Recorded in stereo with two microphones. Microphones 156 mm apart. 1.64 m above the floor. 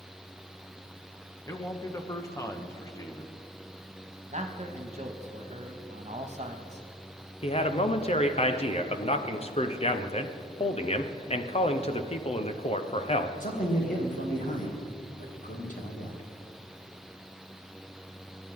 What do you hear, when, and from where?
1.5 s a man speaking: 20° left (ahead or behind), 1.2 m
4.3 s a man speaking: 45° right (ahead or behind), 1.3 m
7.4 s a man speaking: 40° left (ahead or behind), 0.9 m
13.4 s a man speaking: 55° left (ahead or behind), 2.5 m